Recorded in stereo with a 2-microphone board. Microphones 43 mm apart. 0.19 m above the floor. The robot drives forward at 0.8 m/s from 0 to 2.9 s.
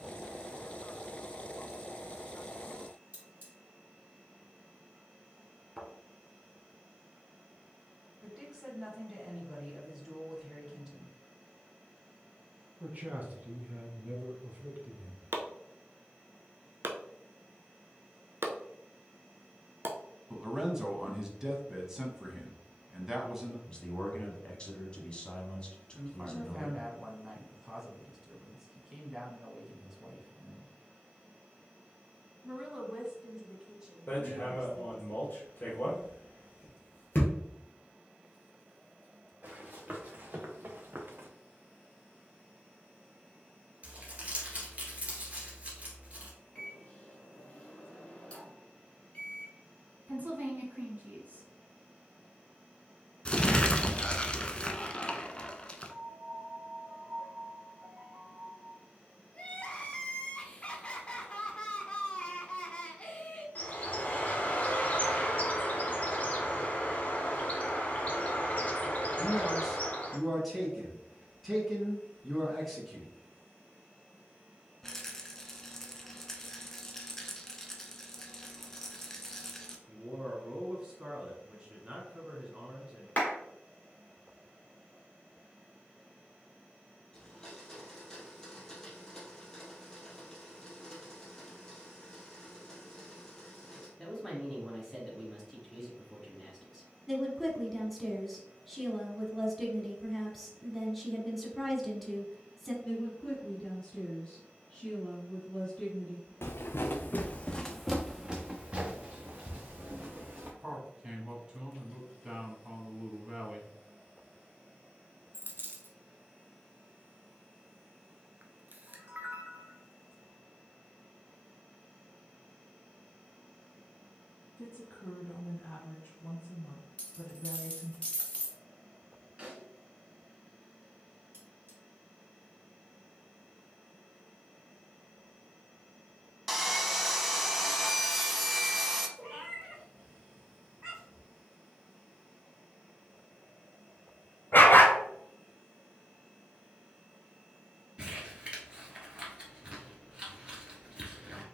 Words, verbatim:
But Dick said nothing to anybody of his duel with Harry Kenton. For chastity had never afflicted him. But Lorenzo on his deathbed sent for him, and that was enough. Was the organ of Exeter to be silenced? When Fletcher found out one night the cause of the disturbance, he came down and awakened his wife. Marilla whisked into the kitchen. Bench hammer on mulch. Take what? Pennsylvania cream cheese. Once you are taken, taken, you are executed. He wore a robe of scarlet which did not cover his arms and That was my meaning when I said that we must teach music before gymnastics. They went quickly downstairs. Sheila, with less dignity perhaps than she had been surprised into, sent they went quickly downstairs. Sheila, with less dignity. Parker came up to him and looked down upon the little valley. Fits occurred on an average once a month, but it varies in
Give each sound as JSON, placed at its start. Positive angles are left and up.
{"t": 3.1, "sound": "cutlery clinking", "side_deg": -45, "distance_m": 1.9}
{"t": 5.8, "sound": "a thud", "side_deg": 5, "distance_m": 1.4}
{"t": 8.2, "sound": "a woman speaking", "side_deg": -15, "distance_m": 1.8}
{"t": 12.8, "sound": "a man speaking", "side_deg": -40, "distance_m": 1.2}
{"t": 15.3, "sound": "chopping", "side_deg": -65, "distance_m": 0.6}
{"t": 20.3, "sound": "a man speaking", "side_deg": -10, "distance_m": 1.0}
{"t": 23.7, "sound": "a man speaking", "side_deg": 25, "distance_m": 1.2}
{"t": 26.0, "sound": "a man speaking", "side_deg": -10, "distance_m": 1.2}
{"t": 32.4, "sound": "a woman speaking", "side_deg": -15, "distance_m": 1.2}
{"t": 34.1, "sound": "hammering", "side_deg": 40, "distance_m": 2.0}
{"t": 39.4, "sound": "running footsteps", "side_deg": -40, "distance_m": 1.8}
{"t": 43.8, "sound": "crumpling", "side_deg": -35, "distance_m": 1.8}
{"t": 46.5, "sound": "a microwave", "side_deg": 25, "distance_m": 1.5}
{"t": 50.1, "sound": "a woman speaking", "side_deg": -45, "distance_m": 1.9}
{"t": 53.2, "sound": "crumpling", "side_deg": 25, "distance_m": 0.5}
{"t": 55.9, "sound": "a piano", "side_deg": -35, "distance_m": 0.7}
{"t": 59.3, "sound": "crying", "side_deg": 25, "distance_m": 0.8}
{"t": 63.5, "sound": "a bird", "side_deg": 35, "distance_m": 1.0}
{"t": 69.2, "sound": "a man speaking", "side_deg": 0, "distance_m": 2.0}
{"t": 74.8, "sound": "a rattle", "side_deg": 10, "distance_m": 0.7}
{"t": 79.9, "sound": "a man speaking", "side_deg": -20, "distance_m": 1.5}
{"t": 83.2, "sound": "a clap", "side_deg": 35, "distance_m": 1.8}
{"t": 87.1, "sound": "a blender", "side_deg": 10, "distance_m": 1.7}
{"t": 94.0, "sound": "a man speaking", "side_deg": 0, "distance_m": 1.2}
{"t": 97.1, "sound": "a woman speaking", "side_deg": 0, "distance_m": 1.2}
{"t": 102.8, "sound": "a woman speaking", "side_deg": 15, "distance_m": 1.2}
{"t": 106.4, "sound": "footsteps", "side_deg": 75, "distance_m": 0.7}
{"t": 110.6, "sound": "a man speaking", "side_deg": -20, "distance_m": 1.1}
{"t": 115.3, "sound": "a dropped coin", "side_deg": -55, "distance_m": 0.7}
{"t": 118.4, "sound": "a camera shutter", "side_deg": -45, "distance_m": 0.7}
{"t": 124.6, "sound": "a woman speaking", "side_deg": 50, "distance_m": 1.8}
{"t": 127.0, "sound": "a dropped coin", "side_deg": 30, "distance_m": 1.1}
{"t": 129.4, "sound": "a snare drum", "side_deg": -30, "distance_m": 1.7}
{"t": 131.3, "sound": "cutlery clinking", "side_deg": -60, "distance_m": 1.6}
{"t": 136.5, "sound": "sawing", "side_deg": -5, "distance_m": 0.6}
{"t": 139.2, "sound": "a cat meowing", "side_deg": -15, "distance_m": 2.0}
{"t": 144.5, "sound": "a dog barking", "side_deg": 55, "distance_m": 0.9}
{"t": 148.0, "sound": "crumpling", "side_deg": -25, "distance_m": 1.2}